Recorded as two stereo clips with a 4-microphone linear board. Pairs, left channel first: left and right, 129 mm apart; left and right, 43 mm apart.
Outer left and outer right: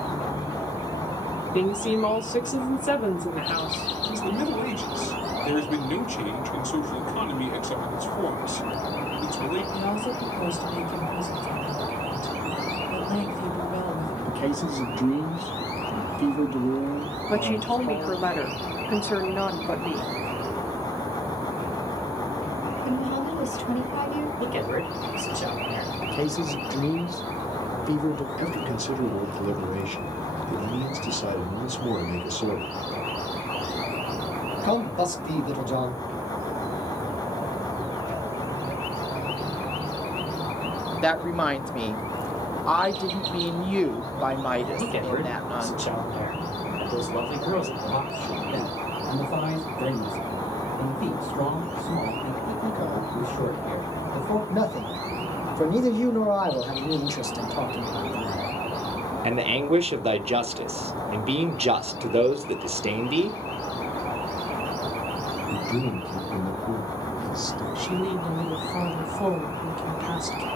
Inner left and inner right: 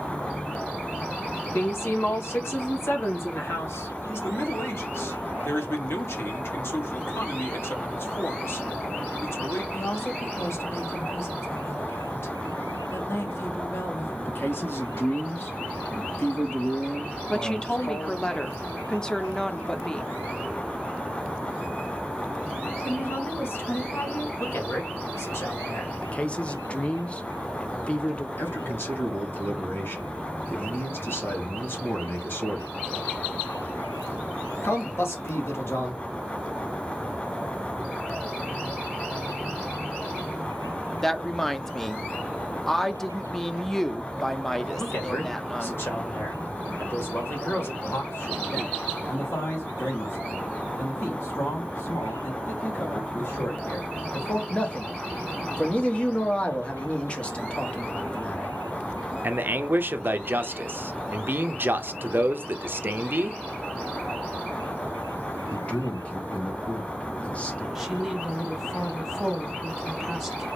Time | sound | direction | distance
1.5 | a woman speaking | 75° left (ahead or behind) | 1.4 m
4.1 | a man speaking | 70° left (ahead or behind) | 1.5 m
9.7 | a woman speaking | 75° left (ahead or behind) | 1.5 m
14.2 | a man speaking | 65° left (ahead or behind) | 2.5 m
17.3 | a woman speaking | 15° left (ahead or behind) | 0.6 m
22.8 | a woman speaking | 65° left (ahead or behind) | 1.8 m
24.4 | a man speaking | 75° left (ahead or behind) | 2 m
26.0 | a man speaking | 30° left (ahead or behind) | 0.8 m
28.4 | a man speaking | 60° left (ahead or behind) | 2 m
34.6 | a man speaking | 80° left | 1.8 m
41.0 | a woman speaking | 5° left (ahead or behind) | 0.5 m
44.8 | a man speaking | 65° left (ahead or behind) | 1.9 m
47.8 | a man speaking | 85° left | 1.6 m
54.5 | a man speaking | 30° left (ahead or behind) | 1.1 m
59.2 | a man speaking | 50° right (ahead or behind) | 0.6 m
65.5 | a man speaking | 30° left (ahead or behind) | 1.5 m
67.8 | a woman speaking | 5° right (ahead or behind) | 1.5 m